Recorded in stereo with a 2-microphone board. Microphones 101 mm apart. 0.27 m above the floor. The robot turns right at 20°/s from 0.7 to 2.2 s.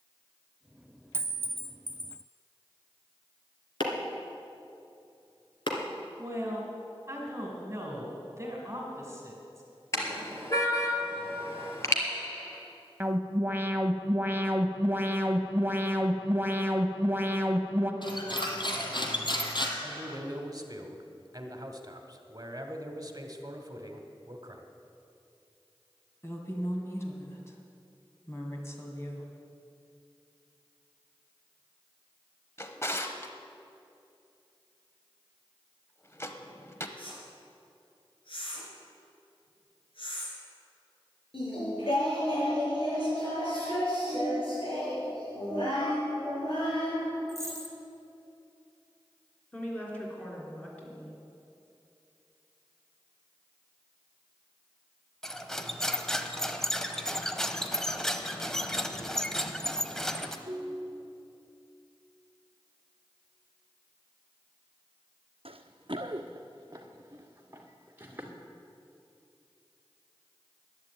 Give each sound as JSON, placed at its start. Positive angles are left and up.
{"t": 1.1, "sound": "a clink", "side_deg": -25, "distance_m": 0.7}
{"t": 3.8, "sound": "chopping", "side_deg": 55, "distance_m": 1.9}
{"t": 6.2, "sound": "a woman speaking", "side_deg": -30, "distance_m": 2.0}
{"t": 9.9, "sound": "a car horn", "side_deg": 30, "distance_m": 2.5}
{"t": 13.0, "sound": "an alarm", "side_deg": -25, "distance_m": 0.9}
{"t": 18.0, "sound": "a squeak", "side_deg": 50, "distance_m": 1.6}
{"t": 19.8, "sound": "a man speaking", "side_deg": -45, "distance_m": 1.3}
{"t": 26.2, "sound": "a woman speaking", "side_deg": 30, "distance_m": 2.5}
{"t": 32.6, "sound": "a drawer", "side_deg": 25, "distance_m": 0.9}
{"t": 37.0, "sound": "a whoosh", "side_deg": 65, "distance_m": 3.0}
{"t": 41.3, "sound": "singing", "side_deg": 65, "distance_m": 5.5}
{"t": 47.3, "sound": "a dropped coin", "side_deg": -30, "distance_m": 2.5}
{"t": 49.5, "sound": "a woman speaking", "side_deg": 15, "distance_m": 3.5}
{"t": 55.2, "sound": "cutlery clinking", "side_deg": 5, "distance_m": 0.8}
{"t": 60.5, "sound": "a ringtone", "side_deg": -45, "distance_m": 1.2}
{"t": 65.5, "sound": "running footsteps", "side_deg": -75, "distance_m": 0.8}